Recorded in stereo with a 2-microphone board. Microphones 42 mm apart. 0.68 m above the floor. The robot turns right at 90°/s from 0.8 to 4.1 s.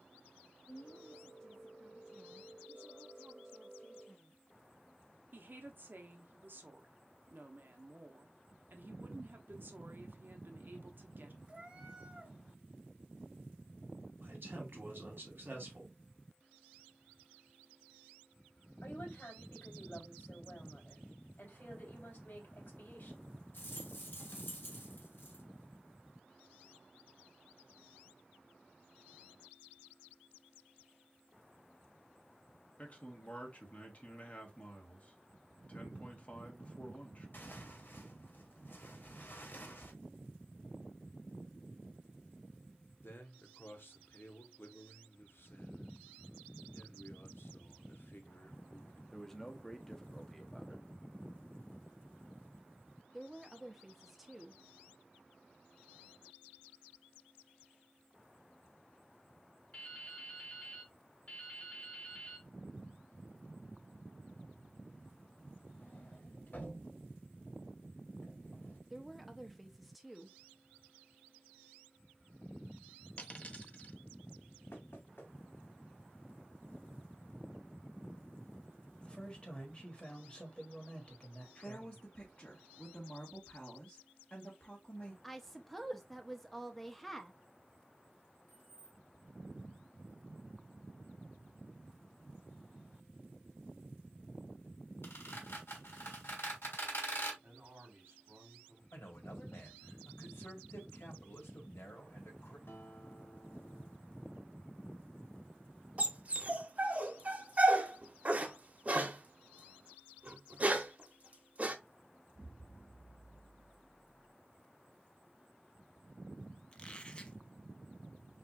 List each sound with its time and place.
0.7 s a woman speaking: 105° left, 1.0 m; by 4.4 s 40° left, 1.0 m
5.3 s a woman speaking: 55° right (ahead or behind), 0.9 m
11.5 s a cat meowing: 35° right (ahead or behind), 1.2 m
14.2 s a man speaking: 60° right (ahead or behind), 1.9 m
18.8 s a woman speaking: 50° left (ahead or behind), 3 m
23.5 s a rattle: 55° left (ahead or behind), 1.7 m
32.8 s a man speaking: 35° left (ahead or behind), 1.3 m
37.3 s tearing paper: 55° left (ahead or behind), 1.3 m
43.0 s a man speaking: 60° left (ahead or behind), 1.2 m
49.1 s a man speaking: 10° left (ahead or behind), 0.8 m
53.1 s a woman speaking: 5° right (ahead or behind), 0.8 m
59.7 s dripping: 30° left (ahead or behind), 1.4 m
65.8 s a sliding door: 50° left (ahead or behind), 1.5 m
68.9 s a woman speaking: centre (ahead or behind), 0.7 m
73.2 s a dropped coin: 35° left (ahead or behind), 0.8 m
74.7 s knocking: 60° left (ahead or behind), 1.8 m
79.0 s a man speaking: 25° left (ahead or behind), 1.3 m
81.6 s a woman speaking: 40° left (ahead or behind), 1.4 m
85.2 s a woman speaking: 5° left (ahead or behind), 0.8 m
88.5 s keys jangling: 65° left (ahead or behind), 3 m
95.0 s a squeak: 75° left (ahead or behind), 3 m
97.4 s a man speaking: 65° right (ahead or behind), 1.9 m
98.9 s a man speaking: 75° left (ahead or behind), 2.5 m
102.7 s a guitar: 75° left (ahead or behind), 1.4 m
106.0 s a dog barking: 35° right (ahead or behind), 0.8 m
112.3 s an explosion: 45° left (ahead or behind), 1.3 m
116.7 s a squeak: 25° left (ahead or behind), 0.7 m